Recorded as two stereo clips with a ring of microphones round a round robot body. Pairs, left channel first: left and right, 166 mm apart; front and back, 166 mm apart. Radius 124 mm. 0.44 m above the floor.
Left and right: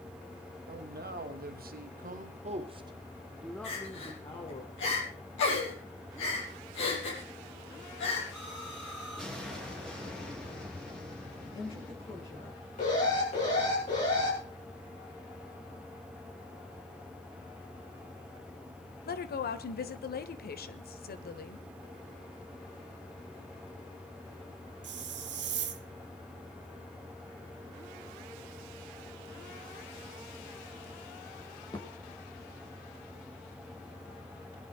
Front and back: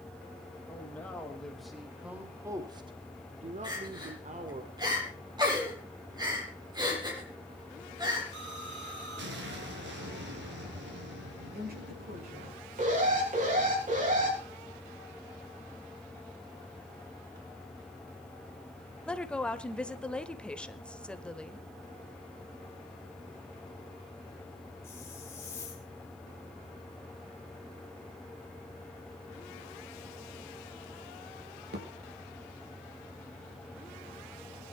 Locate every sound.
0.7 s a man speaking: 80° right, 2.5 m; by 4.6 s 145° left, 1.9 m
3.6 s crying: 115° left, 5 m
8.3 s an explosion: straight behind, 4 m
11.4 s a woman speaking: 155° left, 5.5 m
12.8 s an alarm: 145° left, 6 m
19.1 s a woman speaking: 85° left, 1.4 m
24.8 s a hiss: 80° right, 1.1 m
31.7 s a thud: 165° left, 3 m